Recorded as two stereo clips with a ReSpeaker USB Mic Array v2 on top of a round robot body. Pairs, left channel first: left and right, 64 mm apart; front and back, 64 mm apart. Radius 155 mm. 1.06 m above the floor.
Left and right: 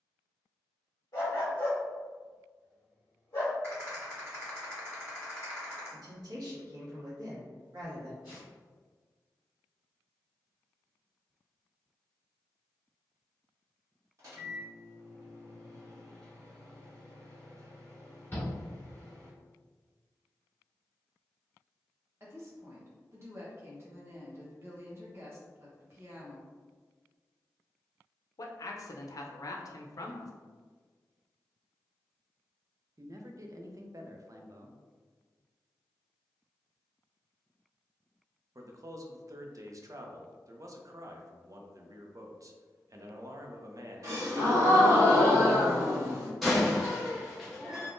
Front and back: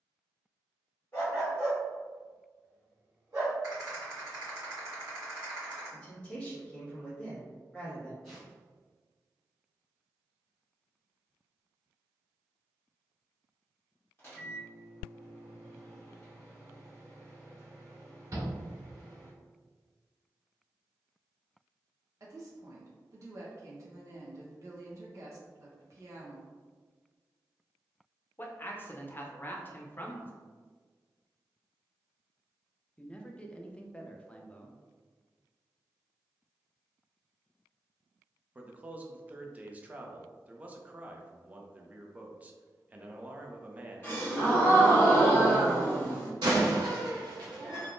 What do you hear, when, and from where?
1.1 s a dog barking: 55° left, 0.8 m; by 3.5 s 135° left, 1.5 m
3.6 s a rattle: 145° right, 1.2 m
5.9 s a man speaking: 70° right, 1.4 m
8.2 s tearing paper: 90° left, 1.0 m
14.2 s a microwave: 60° right, 1.3 m
18.3 s a shout: 150° left, 1.4 m
22.2 s a woman speaking: 140° right, 1.0 m
28.4 s a man speaking: 60° left, 0.5 m
33.0 s a man speaking: 70° right, 0.5 m
38.5 s a man speaking: 115° right, 0.6 m
44.0 s a gasp: 60° right, 1.3 m
46.4 s a door slam: straight behind, 0.7 m